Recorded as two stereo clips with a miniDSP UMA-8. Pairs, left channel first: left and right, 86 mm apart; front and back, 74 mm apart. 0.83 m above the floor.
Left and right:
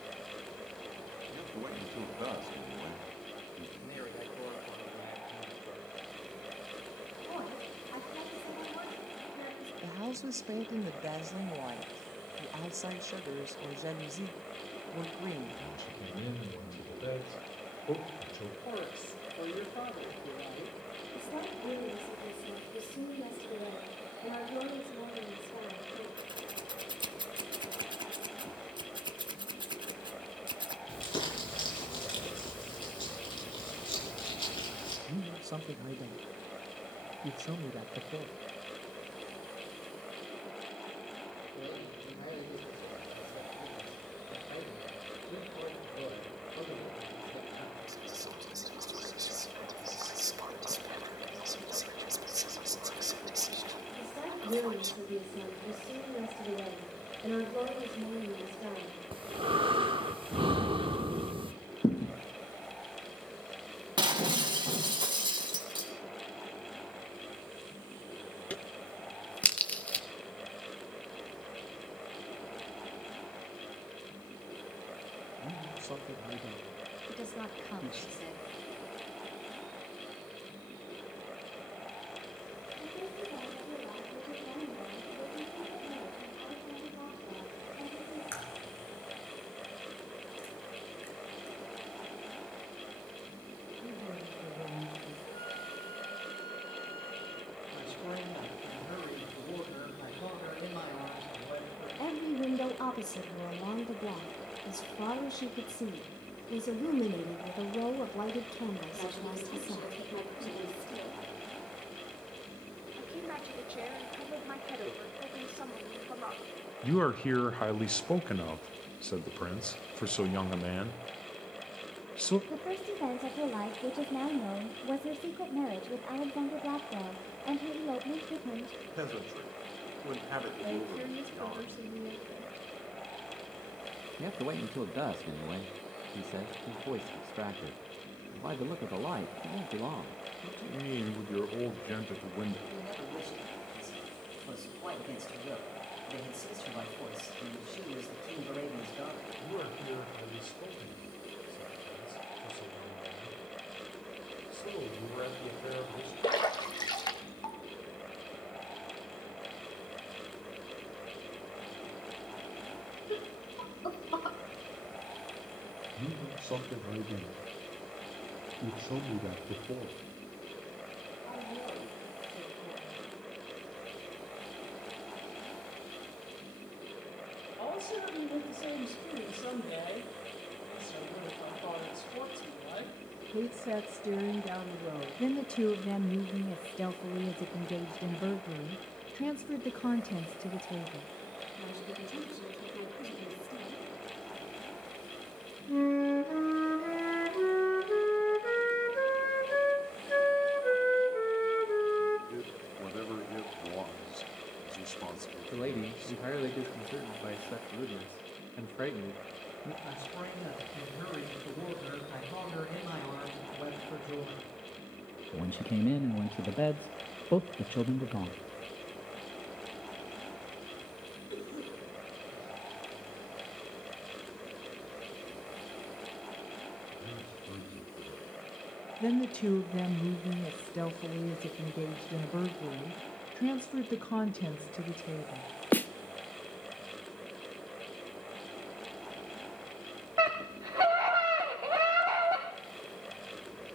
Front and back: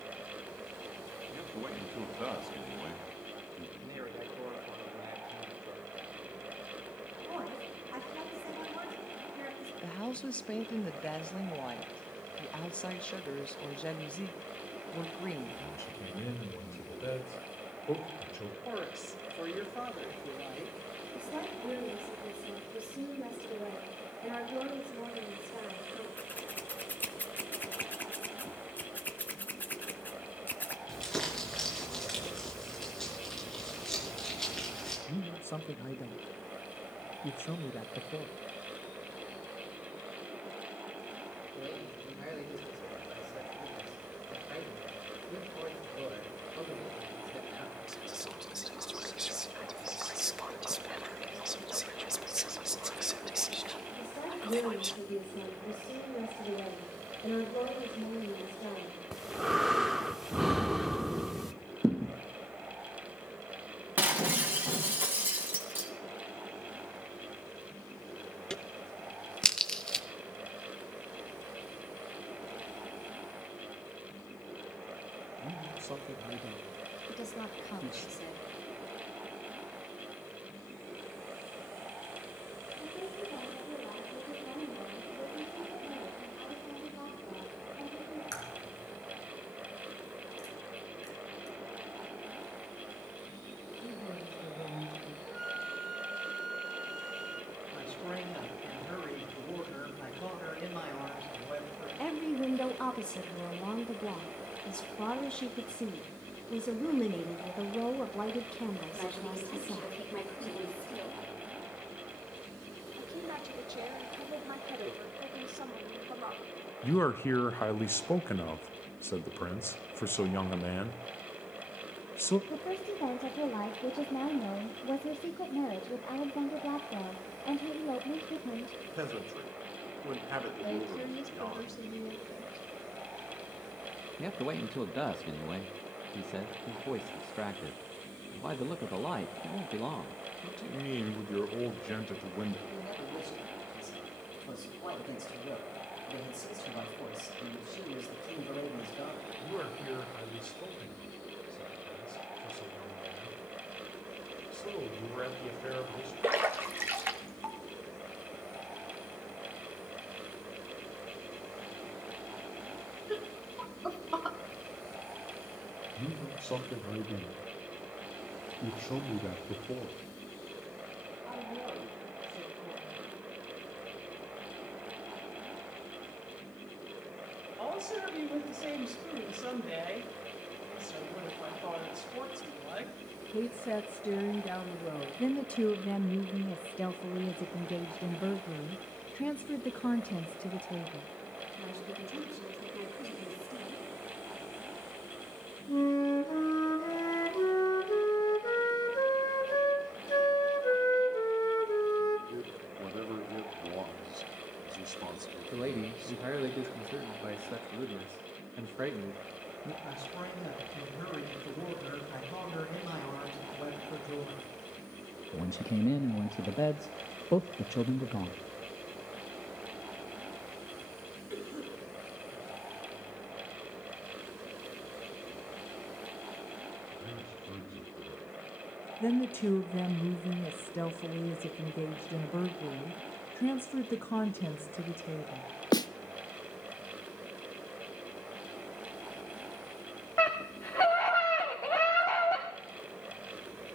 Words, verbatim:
You have to wait until dusk anyway. Mary, that door on the right. The house was painted in the dazzling white. The outside shutters, or jalousies, were green. She came in and went to the bed. Oh, horse for your father, if you like. It's not really sufficient. The soon must be ready, and our glory is more than the sky. You know something I don't. You've shown me that before. Really, to be a son, the soon must be ready, and our glory is more than the sky. Something I don't. It does not come, she said. Every window opposite her along the block, as far as she could see, was illuminated with a row of lighted candles across the side. I came back to the chair and pulled my head over, hoping someone would come up. You are here highly spoken of, said the prince, for so young a man. So the first event of her life, which is now known, was her secret marriage with Alexander Blackwell, and her elopement with him. Peasantry. Wouldn't have it over. You have to wait until dusk anyway, he said, his voice distracted. By the look of the light, it won't be long. What do you mean with your old gent at the window? He never listened. It was quite against her will. They had seized her by force, and she was the King Varagon's daughter. You are here highly spoken, said the prince. So you were at the affair of this. You know something I do. You've shown me that before. I know. I'll certainly with the same student someday. So what if I thought it sportsmanlike? Kate sat staring down the road. Then the two of them, moving as stealthily as if engaged in burglary, transferred the contents to the table. Whatever it was, was responsible. The lady, entirely disconcerted by such rudeness, and frightened, I sprang up and hurried toward her. I caught her in my arms and wept for joy. When she came in and went to the beds, both the children were gone. Then the two of them, moving as stealthily as if engaged in a burglary, transferred the contents to the table.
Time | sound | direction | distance
1.3 | a man speaking | 130° right | 2 m
3.8 | a man speaking | 145° left | 2.5 m
7.3 | a woman speaking | 130° left | 7 m
9.8 | a woman speaking | 65° right | 0.7 m
15.6 | a man speaking | 50° left | 2.5 m
18.6 | a woman speaking | 90° left | 2.5 m
21.1 | a woman speaking | 105° left | 6 m
26.2 | scissors | 65° right | 0.8 m
30.9 | crumpling | 80° left | 7.5 m
35.1 | a man speaking | 55° right | 0.6 m
41.5 | a man speaking | 95° left | 10 m
47.9 | whispering | 100° right | 0.5 m
54.0 | a woman speaking | 5° right | 3 m
59.1 | breathing | 95° right | 1.0 m
61.8 | a thud | 85° left | 2.5 m
64.0 | breaking glass | 120° right | 2.5 m
68.5 | a crack | 55° left | 1.0 m
75.4 | a man speaking | 135° right | 1.5 m
77.1 | a woman speaking | 15° left | 1.4 m
82.8 | a woman speaking | 65° left | 10 m
88.3 | a crack | 25° left | 4 m
93.8 | a woman speaking | 20° right | 4 m
95.2 | a flute | 95° left | 1.6 m
97.7 | a man speaking | 70° left | 5 m
102.0 | a woman speaking | 70° left | 1.3 m
108.9 | a woman speaking | 70° left | 4 m
113.0 | a woman speaking | 165° right | 2.5 m
116.8 | a man speaking | 20° left | 0.7 m
122.5 | a woman speaking | 5° right | 1.3 m
128.8 | a man speaking | 135° right | 2.5 m
130.6 | a woman speaking | 30° right | 1.9 m
134.2 | a man speaking | 70° right | 0.7 m
140.4 | a man speaking | 55° left | 1.0 m
142.7 | a man speaking | 10° left | 5.5 m
149.4 | a man speaking | 75° left | 3 m
156.2 | a splash | 120° left | 1.6 m
163.1 | laughter | 95° left | 2.5 m
166.0 | a man speaking | 60° right | 1.5 m
171.2 | a woman speaking | 100° left | 6 m
177.6 | a woman speaking | 105° left | 5.5 m
183.3 | a woman speaking | 55° right | 1.2 m
185.2 | a woman speaking | 35° left | 0.6 m
191.6 | a woman speaking | 140° left | 7 m
195.7 | a flute | 15° left | 1.9 m
202.3 | a man speaking | 170° left | 1.4 m
205.5 | a man speaking | 145° left | 1.2 m
209.8 | a man speaking | 30° left | 4 m
215.3 | a man speaking | 25° left | 0.5 m
221.3 | a cough | 120° left | 7.5 m
226.9 | a man speaking | 125° left | 3.5 m
229.0 | a woman speaking | 25° left | 0.8 m
235.7 | a snare drum | 20° left | 0.5 m
240.2 | a scream | 45° right | 1.7 m